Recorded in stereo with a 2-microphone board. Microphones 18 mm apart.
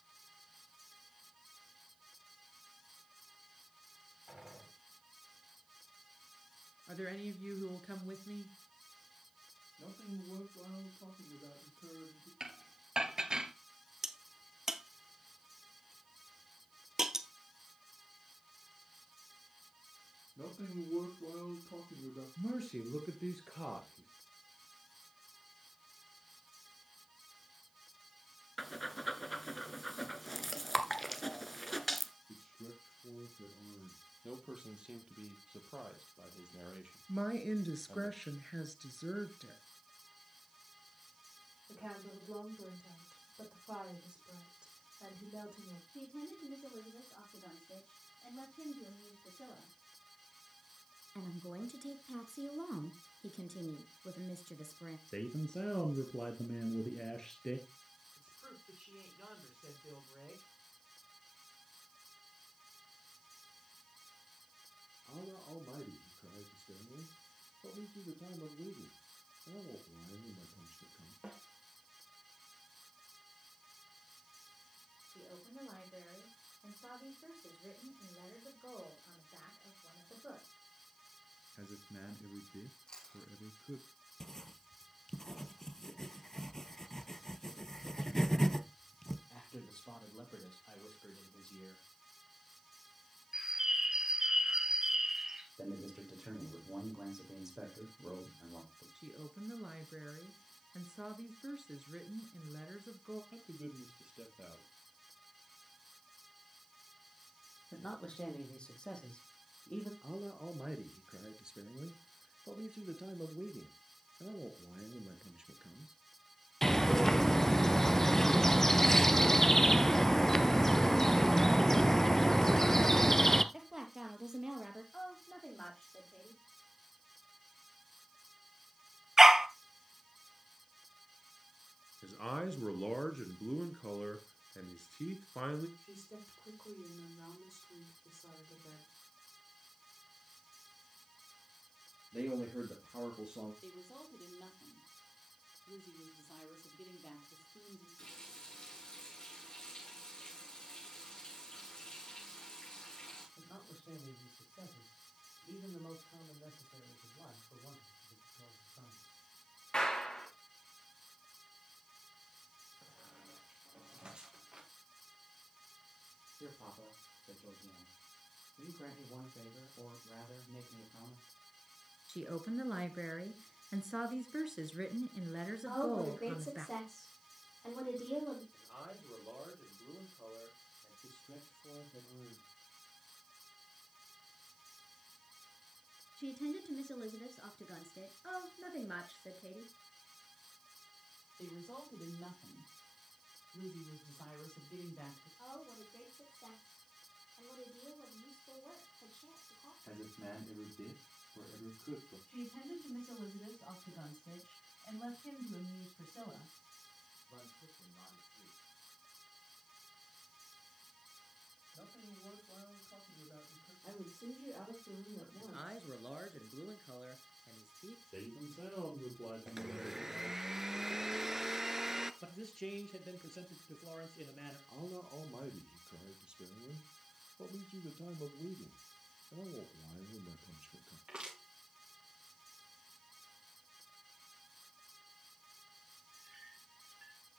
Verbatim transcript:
Are there any of you who will come with me? Nothing worthwhile talking about in current. Nothing worthwhile talking about. Mercy, look at these copies. He stretched forth an arm. No person seemed to be surprised by his narration. My indiscretion has deserved it. The candle had long burnt out, but the fire was bright, and he melted it. He attended to Miss Elizabeth's octagon stitch, and left him to amuse Priscilla. And I'm going to take Patsy along, he continued, with a mischievous grin. Safe and sound, replied the man with the ash stick. It's proof that she ain't yonder, said Bill Gray. Allah Almighty, he cried despairingly. Help me through the time of waiting. I won't lie when my punch will come. She opened the library and saw these verses written in letters of gold on the back of one of the books. As if man ever did, or ever could. After the spotted leopardess, I whispered in his ear. Then the district attorney, with one glance at the inspector, rose and locked them. She opened the library and saw these verses written in letters of gold. Have the goodness to step out. But notwithstanding these successes, even Allah Almighty, he cried despairingly, help me through the time of waiting. I won't whine when my punishment comes. F. Black, Donald, is a mail robber. Oh, nothing much, said Katie. His eyes were large and blue in color, and his teeth finely... She stepped quickly in and round the street beside the bed. They only heard the powerful song. It resulted in nothing. Lizzie was desirous of getting back the spoons and... And notwithstanding these successes, even the most common necessaries of life were wanted to be called sons. Dear Papa, said Georgiana, will you grant me one favor, or rather, make me a promise? She opened the library and saw these verses written in letters of oh, gold what a great on the success. Back. And what a deal of... His eyes were large and blue in color, and he stretched forth an arm. She attended to Miss Elizabeth's octagon stitch. Oh, nothing much, said Katie. It resulted in nothing. Lizzie was desirous of getting back to... Oh, what a great success. And what a deal of useful work had chanced to call. As if man ever did, or ever could. But... She attended to Miss Elizabeth's octagon stitch, and left him to amuse Priscilla. Run quickly on the street. Nothing worthwhile talking about in person. I would send you out of the room at once. His eyes were large and blue in color, and his teeth... Safe and sound, replied the man. But this change had been presented to Florence in a manner... Allah Almighty, he cried despairingly, help me through the time of waiting. I won't whine when my punishment comes.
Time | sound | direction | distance
4.3 | a gunshot | 50° right (ahead or behind) | 9 m
6.9 | a woman speaking | 10° right (ahead or behind) | 1.2 m
9.8 | a man speaking | 30° right (ahead or behind) | 3.5 m
12.4 | dishes clattering | 40° right (ahead or behind) | 1.3 m
14.0 | a crack | 25° right (ahead or behind) | 1.0 m
20.4 | a man speaking | 50° left (ahead or behind) | 4 m
22.4 | a man speaking | 5° left (ahead or behind) | 1.7 m
28.6 | breathing | 5° left (ahead or behind) | 1.0 m
32.3 | a man speaking | 10° left (ahead or behind) | 1.9 m
34.2 | a man speaking | 60° right (ahead or behind) | 2.5 m
37.1 | a woman speaking | 5° left (ahead or behind) | 1.4 m
41.7 | a woman speaking | 65° right (ahead or behind) | 6 m
45.9 | a woman speaking | 60° left (ahead or behind) | 4.5 m
51.1 | a woman speaking | 10° left (ahead or behind) | 1.3 m
55.1 | a man speaking | 35° left (ahead or behind) | 1.3 m
58.2 | a man speaking | 45° right (ahead or behind) | 9.5 m
65.0 | a man speaking | 55° right (ahead or behind) | 2 m
71.2 | a snare drum | 75° right (ahead or behind) | 4 m
75.1 | a woman speaking | 35° right (ahead or behind) | 4.5 m
81.5 | a man speaking | 15° right (ahead or behind) | 1.1 m
82.9 | chewing | 50° left (ahead or behind) | 4 m
84.2 | writing | 30° left (ahead or behind) | 0.6 m
89.3 | a man speaking | 50° left (ahead or behind) | 3.5 m
93.3 | a bird | 35° right (ahead or behind) | 2 m
95.6 | a man speaking | 25° right (ahead or behind) | 5 m
99.0 | a woman speaking | 30° right (ahead or behind) | 1.2 m
103.3 | a man speaking | 50° right (ahead or behind) | 2 m
107.7 | a man speaking | 65° left (ahead or behind) | 4 m
110.0 | a man speaking | 40° right (ahead or behind) | 1.6 m
116.6 | a bird | 25° left (ahead or behind) | 0.7 m
123.5 | a woman speaking | 35° right (ahead or behind) | 3 m
124.9 | a woman speaking | 60° left (ahead or behind) | 6 m
129.2 | a dog barking | 25° right (ahead or behind) | 1.0 m
132.0 | a man speaking | 20° left (ahead or behind) | 1.3 m
135.8 | a woman speaking | centre (ahead or behind) | 5 m
142.1 | a man speaking | 55° right (ahead or behind) | 2.5 m
143.6 | a woman speaking | 25° left (ahead or behind) | 3.5 m
148.0 | a running tap | 55° left (ahead or behind) | 6.5 m
153.4 | a man speaking | 65° right (ahead or behind) | 5.5 m
159.7 | a clap | 55° left (ahead or behind) | 6.5 m
162.8 | a squeak | 65° right (ahead or behind) | 4.5 m
166.4 | a man speaking | 20° right (ahead or behind) | 3.5 m
172.1 | a woman speaking | 25° right (ahead or behind) | 1.4 m
175.7 | a woman speaking | 15° left (ahead or behind) | 4.5 m
178.5 | a man speaking | 65° right (ahead or behind) | 7.5 m
181.0 | a man speaking | 45° left (ahead or behind) | 3 m
186.2 | a woman speaking | 25° left (ahead or behind) | 1.2 m
188.2 | a woman speaking | 10° right (ahead or behind) | 1.2 m
191.4 | a woman speaking | 70° left (ahead or behind) | 5.5 m
195.4 | a woman speaking | 65° left (ahead or behind) | 4 m
199.8 | a man speaking | 50° left (ahead or behind) | 4.5 m
202.3 | a woman speaking | 65° left (ahead or behind) | 7.5 m
207.3 | a man speaking | 50° left (ahead or behind) | 6.5 m
211.7 | a man speaking | 70° right (ahead or behind) | 6 m
213.8 | a woman speaking | 25° right (ahead or behind) | 5.5 m
215.4 | a man speaking | 25° right (ahead or behind) | 1.1 m
218.1 | a man speaking | 15° right (ahead or behind) | 3.5 m
219.5 | a blender | 20° right (ahead or behind) | 0.6 m
222.2 | a man speaking | 25° left (ahead or behind) | 1.7 m
224.7 | a man speaking | 60° right (ahead or behind) | 2 m
231.1 | crushing | 75° right (ahead or behind) | 7 m
236.1 | a clink | 80° right | 8 m